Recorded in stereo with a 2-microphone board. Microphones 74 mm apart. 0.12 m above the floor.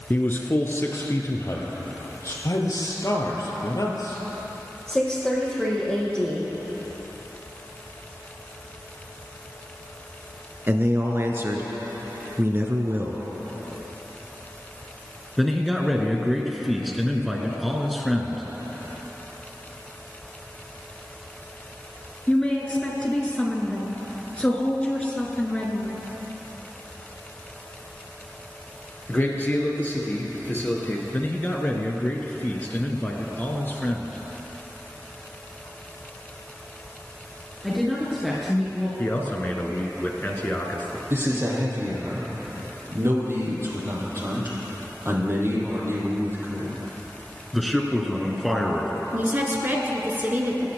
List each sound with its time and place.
0.1 s a man speaking: 20° left (ahead or behind), 1.1 m; by 2.3 s 40° left (ahead or behind), 3.5 m
2.4 s a man speaking: 55° left (ahead or behind), 2.5 m
4.9 s a woman speaking: 10° left (ahead or behind), 4 m
10.7 s a man speaking: 30° right (ahead or behind), 1.4 m
15.4 s a man speaking: centre (ahead or behind), 1.4 m
22.3 s a woman speaking: 15° left (ahead or behind), 1.6 m
29.1 s a man speaking: 25° left (ahead or behind), 2.5 m
31.1 s a man speaking: 25° left (ahead or behind), 1.5 m
37.6 s a woman speaking: centre (ahead or behind), 2 m
39.0 s a man speaking: 25° left (ahead or behind), 1.4 m
41.1 s a man speaking: 35° right (ahead or behind), 3 m
47.5 s a man speaking: centre (ahead or behind), 1.6 m
49.1 s a woman speaking: 25° right (ahead or behind), 1.8 m